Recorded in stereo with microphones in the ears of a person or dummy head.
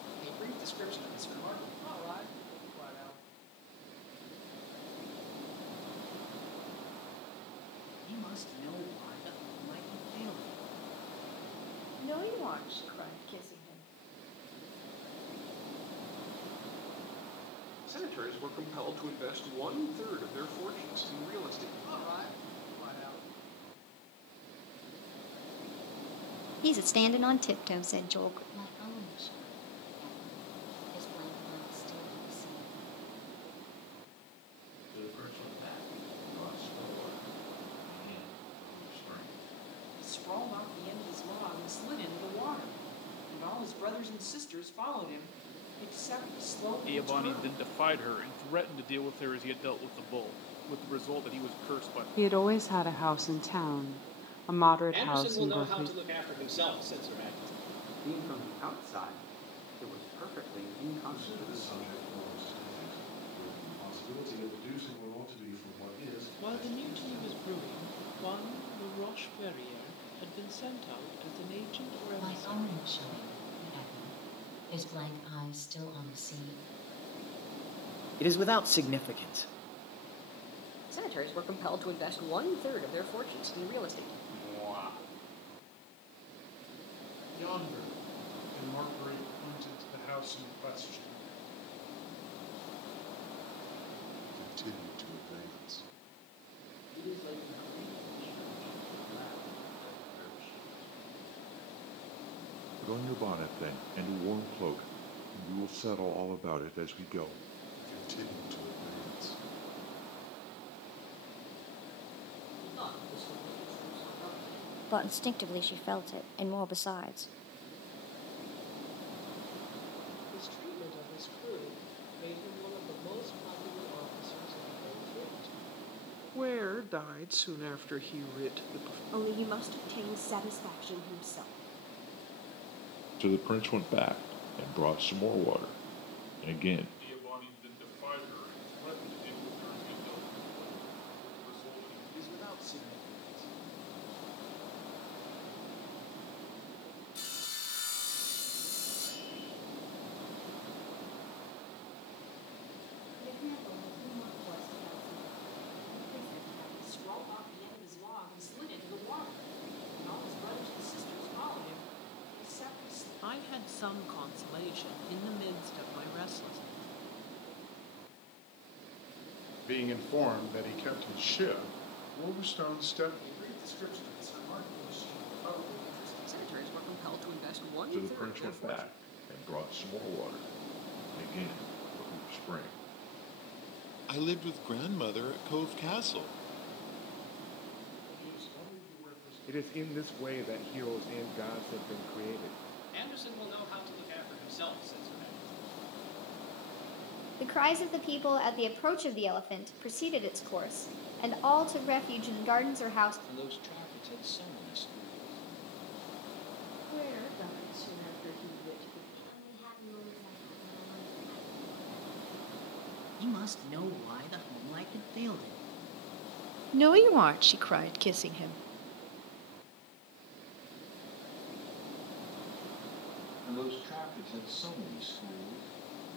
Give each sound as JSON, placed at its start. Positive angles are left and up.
{"t": 0.2, "sound": "a man speaking", "side_deg": 60, "distance_m": 6.0}
{"t": 1.8, "sound": "a man speaking", "side_deg": 5, "distance_m": 2.5}
{"t": 8.1, "sound": "a man speaking", "side_deg": 45, "distance_m": 3.0}
{"t": 12.0, "sound": "a woman speaking", "side_deg": 25, "distance_m": 2.5}
{"t": 17.9, "sound": "a man speaking", "side_deg": -15, "distance_m": 3.5}
{"t": 21.8, "sound": "a man speaking", "side_deg": 90, "distance_m": 4.5}
{"t": 26.6, "sound": "a woman speaking", "side_deg": 80, "distance_m": 0.9}
{"t": 28.5, "sound": "a woman speaking", "side_deg": 25, "distance_m": 3.0}
{"t": 34.9, "sound": "a man speaking", "side_deg": 85, "distance_m": 7.5}
{"t": 40.0, "sound": "a woman speaking", "side_deg": 50, "distance_m": 3.5}
{"t": 46.9, "sound": "a man speaking", "side_deg": 40, "distance_m": 0.5}
{"t": 52.2, "sound": "a woman speaking", "side_deg": 15, "distance_m": 0.8}
{"t": 54.9, "sound": "a man speaking", "side_deg": -35, "distance_m": 4.0}
{"t": 58.0, "sound": "a man speaking", "side_deg": -15, "distance_m": 3.5}
{"t": 61.1, "sound": "a man speaking", "side_deg": 45, "distance_m": 9.5}
{"t": 66.4, "sound": "a woman speaking", "side_deg": 40, "distance_m": 1.7}
{"t": 72.2, "sound": "a woman speaking", "side_deg": 30, "distance_m": 5.0}
{"t": 78.2, "sound": "a man speaking", "side_deg": 15, "distance_m": 0.8}
{"t": 80.9, "sound": "a man speaking", "side_deg": 25, "distance_m": 1.2}
{"t": 84.3, "sound": "a man speaking", "side_deg": -15, "distance_m": 6.0}
{"t": 87.3, "sound": "a man speaking", "side_deg": 65, "distance_m": 5.5}
{"t": 94.2, "sound": "a man speaking", "side_deg": -20, "distance_m": 2.5}
{"t": 96.9, "sound": "a man speaking", "side_deg": 40, "distance_m": 4.5}
{"t": 102.8, "sound": "a man speaking", "side_deg": -40, "distance_m": 0.6}
{"t": 107.8, "sound": "a man speaking", "side_deg": 85, "distance_m": 5.5}
{"t": 112.6, "sound": "a man speaking", "side_deg": 25, "distance_m": 8.0}
{"t": 114.9, "sound": "a woman speaking", "side_deg": 20, "distance_m": 0.7}
{"t": 120.3, "sound": "a woman speaking", "side_deg": 30, "distance_m": 5.0}
{"t": 126.3, "sound": "a woman speaking", "side_deg": -10, "distance_m": 0.6}
{"t": 129.1, "sound": "a woman speaking", "side_deg": -30, "distance_m": 1.3}
{"t": 133.2, "sound": "a man speaking", "side_deg": 45, "distance_m": 0.6}
{"t": 137.0, "sound": "a man speaking", "side_deg": 50, "distance_m": 6.5}
{"t": 142.1, "sound": "a man speaking", "side_deg": 20, "distance_m": 3.5}
{"t": 147.2, "sound": "sawing", "side_deg": 80, "distance_m": 4.0}
{"t": 153.2, "sound": "a woman speaking", "side_deg": 45, "distance_m": 3.5}
{"t": 156.8, "sound": "a woman speaking", "side_deg": 40, "distance_m": 4.5}
{"t": 163.2, "sound": "a woman speaking", "side_deg": 80, "distance_m": 1.3}
{"t": 169.7, "sound": "a man speaking", "side_deg": 55, "distance_m": 2.5}
{"t": 173.2, "sound": "a man speaking", "side_deg": 60, "distance_m": 8.0}
{"t": 176.3, "sound": "a man speaking", "side_deg": -75, "distance_m": 1.1}
{"t": 177.9, "sound": "a man speaking", "side_deg": 15, "distance_m": 1.7}
{"t": 184.1, "sound": "a man speaking", "side_deg": 40, "distance_m": 0.5}
{"t": 188.1, "sound": "a man speaking", "side_deg": 30, "distance_m": 5.5}
{"t": 189.5, "sound": "a man speaking", "side_deg": 15, "distance_m": 0.9}
{"t": 192.9, "sound": "a man speaking", "side_deg": 65, "distance_m": 4.0}
{"t": 197.4, "sound": "a woman speaking", "side_deg": 30, "distance_m": 0.9}
{"t": 203.3, "sound": "a man speaking", "side_deg": 35, "distance_m": 1.8}
{"t": 206.9, "sound": "a woman speaking", "side_deg": 50, "distance_m": 2.5}
{"t": 209.1, "sound": "a woman speaking", "side_deg": 65, "distance_m": 8.0}
{"t": 213.2, "sound": "a man speaking", "side_deg": -55, "distance_m": 1.7}
{"t": 216.7, "sound": "a woman speaking", "side_deg": -70, "distance_m": 0.5}
{"t": 223.4, "sound": "a man speaking", "side_deg": 0, "distance_m": 8.0}